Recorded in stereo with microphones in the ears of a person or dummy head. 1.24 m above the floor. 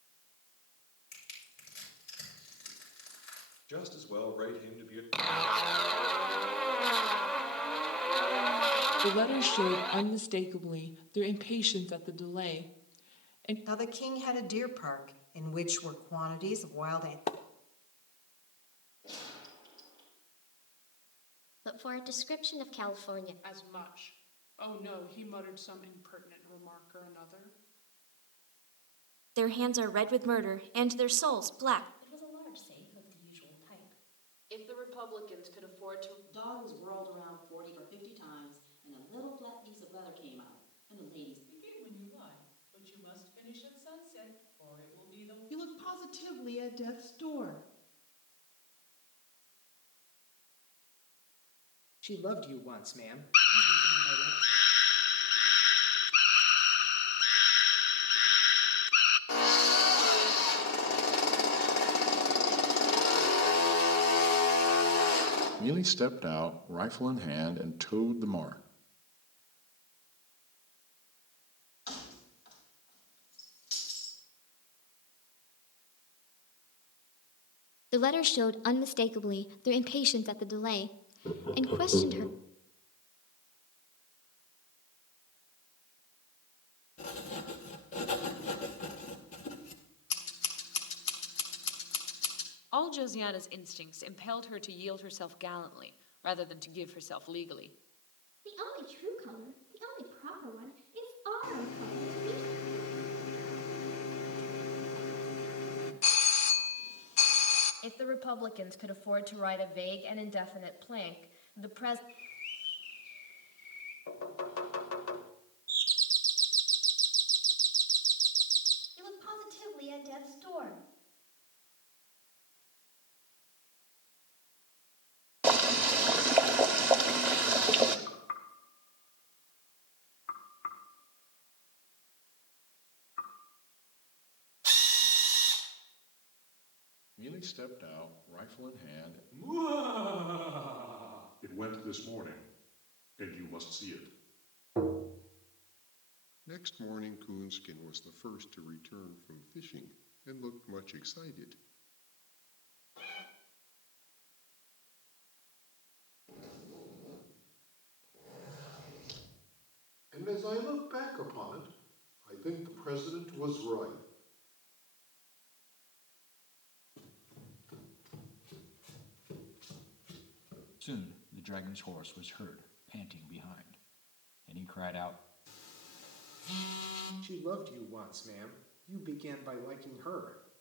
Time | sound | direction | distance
1.1 | crushing | 55° left (ahead or behind) | 7 m
3.7 | a man speaking | 65° left (ahead or behind) | 4 m
5.1 | a zipper | 5° left (ahead or behind) | 0.6 m
9.0 | a woman speaking | 40° left (ahead or behind) | 1.1 m
13.7 | a woman speaking | 85° left | 1.3 m
17.3 | a splash | 30° left (ahead or behind) | 0.6 m
19.0 | a gunshot | 25° left (ahead or behind) | 5.5 m
21.6 | a woman speaking | 65° left (ahead or behind) | 1.0 m
23.4 | a woman speaking | 50° left (ahead or behind) | 2.0 m
29.4 | a woman speaking | 85° right | 0.6 m
32.0 | a woman speaking | 65° left (ahead or behind) | 4.5 m
34.5 | a woman speaking | 5° left (ahead or behind) | 3.5 m
36.3 | a woman speaking | 35° left (ahead or behind) | 8.5 m
41.5 | a woman speaking | 60° left (ahead or behind) | 6.5 m
45.5 | a woman speaking | 35° left (ahead or behind) | 1.7 m
52.0 | a man speaking | 50° left (ahead or behind) | 1.0 m
53.3 | a scream | 60° left (ahead or behind) | 0.6 m
59.3 | a drill | 55° left (ahead or behind) | 2.5 m
65.6 | a man speaking | 20° right (ahead or behind) | 0.6 m
71.9 | keys jangling | 35° left (ahead or behind) | 5.5 m
77.9 | a woman speaking | 45° left (ahead or behind) | 0.6 m
81.2 | laughter | 30° left (ahead or behind) | 1.3 m
87.0 | writing | 40° left (ahead or behind) | 1.9 m
90.1 | scissors | 70° left (ahead or behind) | 2.5 m
92.7 | a woman speaking | 75° left (ahead or behind) | 0.6 m
98.5 | a woman speaking | 40° right (ahead or behind) | 1.7 m
101.4 | a microwave | 85° left | 0.9 m
106.0 | a doorbell | 35° left (ahead or behind) | 1.1 m
107.8 | a woman speaking | 60° left (ahead or behind) | 1.0 m
112.1 | a bird | 55° left (ahead or behind) | 5.5 m
114.1 | knocking | 75° left (ahead or behind) | 1.4 m
115.7 | a doorbell | 20° right (ahead or behind) | 0.6 m
119.0 | a woman speaking | 5° right (ahead or behind) | 7.5 m
125.4 | boiling | 10° right (ahead or behind) | 0.7 m
128.1 | knocking | 55° left (ahead or behind) | 1.8 m
134.6 | a drill | 15° right (ahead or behind) | 4 m
137.2 | a man speaking | 55° left (ahead or behind) | 1.4 m
139.3 | laughter | 15° right (ahead or behind) | 3 m
141.4 | a man speaking | 20° left (ahead or behind) | 2.5 m
144.8 | tapping | 10° right (ahead or behind) | 1.9 m
146.5 | a man speaking | 50° left (ahead or behind) | 0.7 m
153.0 | a cat meowing | 70° left (ahead or behind) | 1.7 m
156.3 | a zipper | 5° left (ahead or behind) | 8 m
160.1 | a man speaking | 10° right (ahead or behind) | 2.5 m
167.0 | running footsteps | 40° left (ahead or behind) | 5.5 m
170.8 | a man speaking | 35° left (ahead or behind) | 0.8 m
175.5 | a phone buzzing | 75° left (ahead or behind) | 1.6 m
177.2 | a man speaking | 25° right (ahead or behind) | 1.6 m